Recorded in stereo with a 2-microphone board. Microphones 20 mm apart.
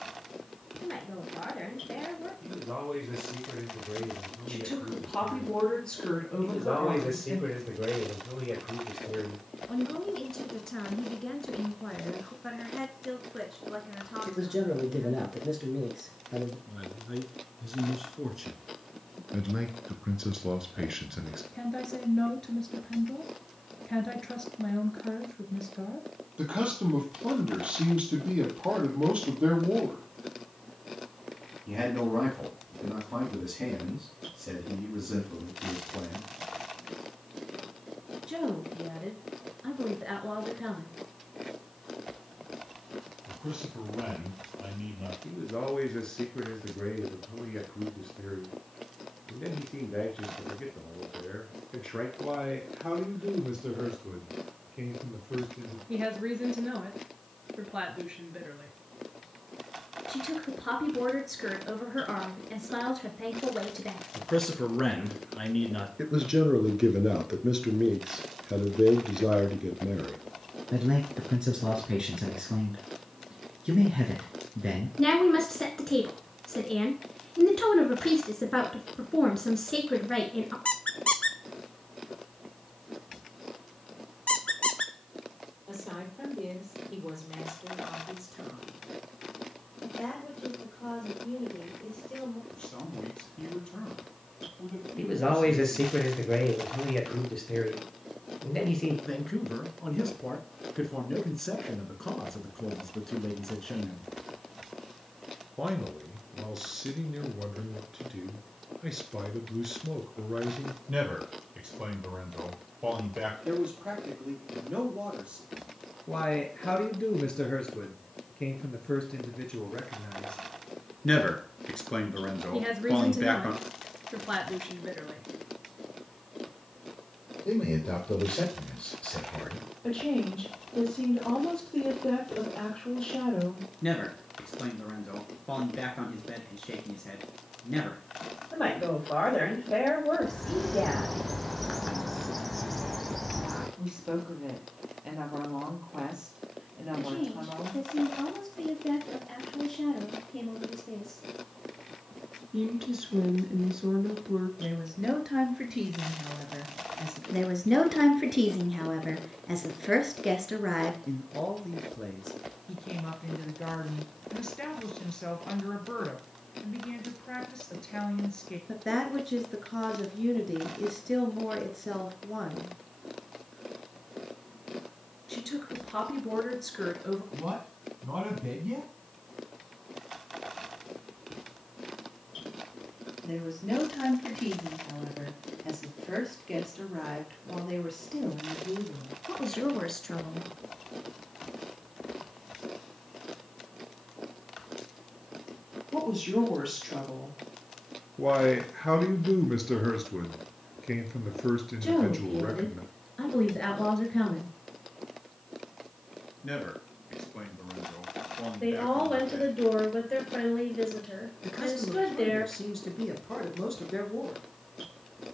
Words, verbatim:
You might go farther and share work. There's always a secret into grave. She took her poppy-bordered skirt over There's her always a secret into grave until we get proof is scary. On going into the town, he began to inquire, but her head still twitched like an automaton. It was generally given out that Mister Minix had a... Well, I has a misfortune. At length, the princess lost patience and exclaimed, Can't I say no to Mister Pendle? Can't I trust my own courage with Miss Garth? The custom of plunder seems to be a part of most of their war. He had no rifle, could not fight with his hands, said he, resentful to his plan. Joe, he added, I believe the outlaws are coming. For Christopher Wren, I need not. He was always as secret as the grave until he approved his theory. And then he seemed anxious to forget the whole affair, and shrank. Why, how do you do, Mister Hurstwood? Came from the first visit. He has reason to know it, replied Lucian bitterly. She took her poppy-bordered skirt over her arm and smiled her thankful way to bed. For Christopher Wren, I need not. It was generally given out that Mister Meeks had a vague desire to get married. At length the princess lost patience and exclaimed, You may have it, then. Now we must set the table, said Anne, in the tone of a priestess about to perform some sacred rite in... Aside from this, he was master of his tongue. That which is the cause of unity is still more... For some weeks, he returned. He was always as secret as the grave until he had proved his theory. And then he seemed... Vancouver, on his part, could form no conception of the cause of the coldness the two ladies had shown him. Finally, while sitting there wondering what to do, I spied a blue smoke arising. Never, exclaimed Lorenzo, falling back. There was practically no water seen. Why, how do you do, Mister Hurstwood? Came from the first individual recognized. Never, exclaimed Lorenzo, he has reason falling to back know. on... replied Lucian bitterly. They may adopt other sentiments, said Hardy. A change that seemed almost the effect of actual shadow. Never, exclaimed Lorenzo, falling back on his bed and shaking his head. Never. I might go farther and fare worse, egad. We spoke of it, and of our long quest, and of our tunnel. A change that seemed almost the effect of actual shadow came over his face. Seemed to swim in a sort of blur. There was no time for teasing, however, as the, there was no time for teasing, however, as the first guest arrived. In all these plays, he came up into the garden and established himself under a burdock and began to practice Italian skate. But that which is the cause of unity is still more itself one. She took her poppy-bordered skirt over... What? Not in bed yet? There was no time for teasing, however, as the first guest arrived while they were still in the blue room. What was your worst trouble? What was your worst trouble? Why, how do you do, Mister Hurstwood? Came from the first individual recognized. I believe the outlaws are coming. Never, explained Lorenzo. They all went to the door with their friendly visitor, the and stood there. Seems to be a part of most of their war.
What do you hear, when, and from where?
0.8 s a woman speaking: 30° left (ahead or behind), 1.4 m
2.4 s a man speaking: 10° right (ahead or behind), 3 m
4.5 s a woman speaking: 35° left (ahead or behind), 2.5 m
6.4 s a man speaking: 10° left (ahead or behind), 3.5 m
9.7 s a woman speaking: 25° left (ahead or behind), 1.1 m
12.4 s a woman speaking: 10° right (ahead or behind), 1.4 m
14.3 s a man speaking: 20° right (ahead or behind), 1.6 m
16.7 s a man speaking: 10° right (ahead or behind), 1.2 m
19.3 s a man speaking: 25° right (ahead or behind), 1.2 m
21.5 s a woman speaking: 20° left (ahead or behind), 1.6 m
26.4 s a man speaking: 65° right (ahead or behind), 2.5 m
31.7 s a man speaking: centre (ahead or behind), 3 m
38.3 s a woman speaking: 35° right (ahead or behind), 1.7 m
43.3 s a man speaking: 40° right (ahead or behind), 2.5 m
45.2 s a man speaking: 30° left (ahead or behind), 1.3 m
52.2 s a man speaking: 40° right (ahead or behind), 2.5 m
55.9 s a woman speaking: 45° right (ahead or behind), 1.5 m
60.1 s a woman speaking: 5° right (ahead or behind), 1.9 m
64.2 s a man speaking: 20° left (ahead or behind), 1.2 m
66.0 s a man speaking: 30° right (ahead or behind), 1.3 m
70.7 s a man speaking: 35° right (ahead or behind), 1.8 m
75.0 s a woman speaking: 20° left (ahead or behind), 1.1 m
80.7 s a squeak: 80° left, 0.5 m
85.7 s a woman speaking: 10° right (ahead or behind), 3 m
89.8 s a woman speaking: 50° left (ahead or behind), 2.5 m
92.5 s a man speaking: 50° left (ahead or behind), 2.5 m
95.0 s a man speaking: 20° left (ahead or behind), 2.5 m
99.0 s a man speaking: 15° left (ahead or behind), 1.2 m
105.6 s a man speaking: 20° right (ahead or behind), 1.4 m
110.9 s a man speaking: 45° right (ahead or behind), 3 m
113.5 s a man speaking: 60° right (ahead or behind), 3 m
116.1 s a man speaking: 45° left (ahead or behind), 1.6 m
121.0 s a man speaking: 35° left (ahead or behind), 1.5 m
122.5 s a woman speaking: 30° right (ahead or behind), 1.5 m
127.5 s a man speaking: 65° left (ahead or behind), 3.5 m
129.8 s a woman speaking: 35° left (ahead or behind), 3 m
133.8 s a man speaking: 30° left (ahead or behind), 1.5 m
138.5 s a woman speaking: 65° left (ahead or behind), 3 m
140.2 s a bird: centre (ahead or behind), 0.9 m
143.8 s a woman speaking: 35° right (ahead or behind), 2 m
147.0 s a woman speaking: 15° left (ahead or behind), 2.5 m
152.5 s a woman speaking: 25° right (ahead or behind), 1.2 m
154.6 s a woman speaking: 25° right (ahead or behind), 1.4 m
157.3 s a woman speaking: 10° right (ahead or behind), 1.3 m
161.1 s a man speaking: 20° left (ahead or behind), 1.3 m
162.7 s a woman speaking: 35° left (ahead or behind), 1.5 m
168.7 s a woman speaking: 5° right (ahead or behind), 1.3 m
175.3 s a woman speaking: 10° left (ahead or behind), 1.6 m
177.3 s a man speaking: 65° right (ahead or behind), 3.5 m
183.2 s a woman speaking: 5° left (ahead or behind), 2.5 m
189.3 s a woman speaking: 20° left (ahead or behind), 1.1 m
195.9 s a woman speaking: 5° right (ahead or behind), 2.5 m
198.2 s a man speaking: 5° right (ahead or behind), 1.6 m
201.8 s a woman speaking: 30° left (ahead or behind), 2 m
206.4 s a man speaking: 30° left (ahead or behind), 2.0 m
208.6 s a woman speaking: 25° left (ahead or behind), 2.5 m
211.4 s a man speaking: 20° left (ahead or behind), 1.6 m